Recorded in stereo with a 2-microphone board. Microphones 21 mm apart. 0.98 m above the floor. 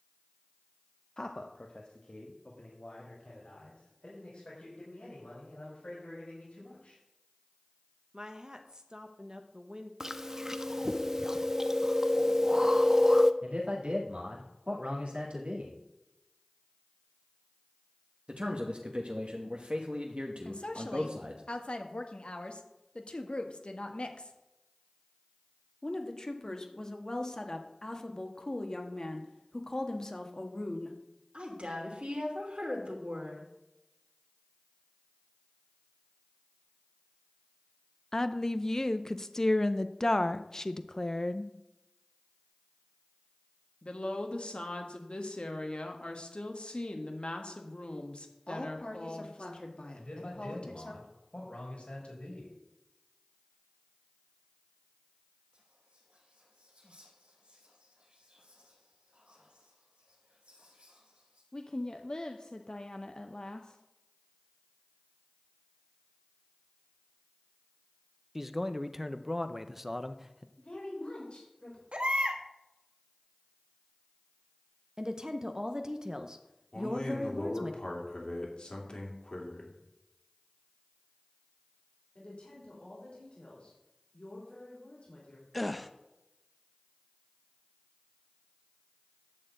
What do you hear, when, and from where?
1.2 s a man speaking: 35° left (ahead or behind), 0.6 m; by 7.0 s 85° left, 7 m
8.1 s a woman speaking: 35° right (ahead or behind), 1.2 m
10.0 s chewing: 20° right (ahead or behind), 0.5 m
13.4 s a man speaking: 80° right, 2 m
18.3 s a man speaking: 60° right (ahead or behind), 1.2 m
20.4 s a woman speaking: 65° left (ahead or behind), 1.3 m
25.8 s a woman speaking: 35° left (ahead or behind), 1.4 m
31.3 s a woman speaking: 80° right, 3 m
38.1 s a woman speaking: 30° left (ahead or behind), 0.5 m
43.8 s a woman speaking: 60° left (ahead or behind), 1.4 m
48.5 s a woman speaking: 55° left (ahead or behind), 1.8 m
49.9 s a man speaking: 85° left, 4.5 m
55.5 s whispering: 70° right (ahead or behind), 1.3 m
61.5 s a woman speaking: 45° left (ahead or behind), 0.7 m
68.3 s a man speaking: 15° right (ahead or behind), 0.7 m
70.6 s a woman speaking: 80° left, 3.5 m
71.9 s a baby crying: 75° right (ahead or behind), 1.4 m
75.0 s a woman speaking: 30° right (ahead or behind), 0.7 m
76.7 s a man speaking: 50° left (ahead or behind), 2.5 m
82.2 s a woman speaking: 70° left (ahead or behind), 4 m
85.5 s a gasp: centre (ahead or behind), 0.6 m